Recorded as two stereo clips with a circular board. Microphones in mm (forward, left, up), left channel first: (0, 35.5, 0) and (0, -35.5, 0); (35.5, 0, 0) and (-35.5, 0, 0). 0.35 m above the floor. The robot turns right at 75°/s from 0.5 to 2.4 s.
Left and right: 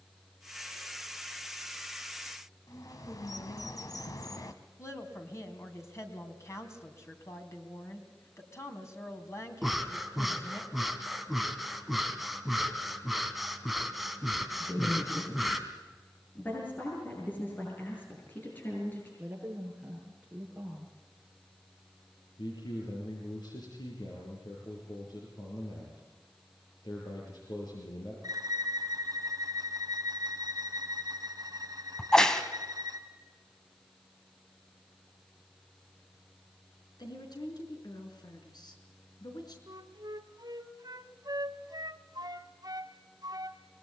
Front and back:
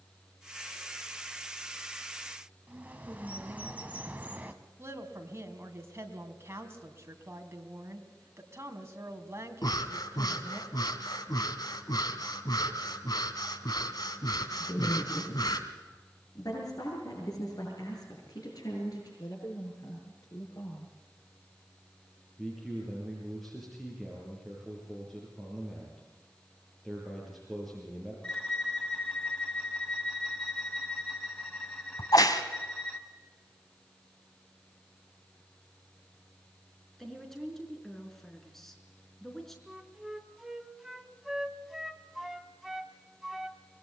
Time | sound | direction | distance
2.7 | a bird | 115° left | 1.7 m
4.8 | a woman speaking | 130° left | 3 m
9.6 | breathing | straight ahead | 1.8 m
14.6 | a woman speaking | 25° left | 7 m
19.2 | a woman speaking | 15° right | 6.5 m
22.4 | a man speaking | 90° left | 6 m
28.2 | a violin | 75° right | 1.8 m
32.0 | a crack | 10° left | 1.7 m
37.0 | a woman speaking | 85° left | 4 m
39.7 | a flute | 90° right | 1.3 m